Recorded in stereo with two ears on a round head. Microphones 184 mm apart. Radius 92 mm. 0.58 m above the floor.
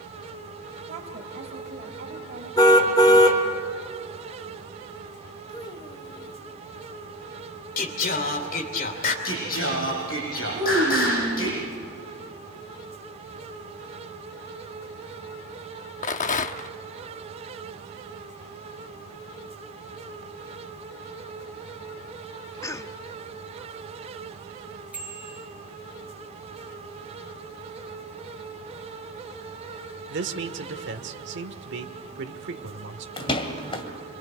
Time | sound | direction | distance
0.9 | a woman speaking | 40° right (ahead or behind) | 3 m
2.6 | a car horn | 20° left (ahead or behind) | 3 m
5.5 | a child speaking | 20° left (ahead or behind) | 2 m
7.8 | singing | 45° left (ahead or behind) | 2.5 m
9.2 | singing | 45° left (ahead or behind) | 7.5 m
10.6 | a child speaking | 10° right (ahead or behind) | 3 m
16.0 | a rattle | 40° left (ahead or behind) | 0.9 m
22.6 | a cough | 15° left (ahead or behind) | 0.7 m
24.9 | a bicycle bell | 5° right (ahead or behind) | 4.5 m
30.1 | a man speaking | 60° right (ahead or behind) | 1.4 m
33.2 | a door slam | 25° left (ahead or behind) | 2 m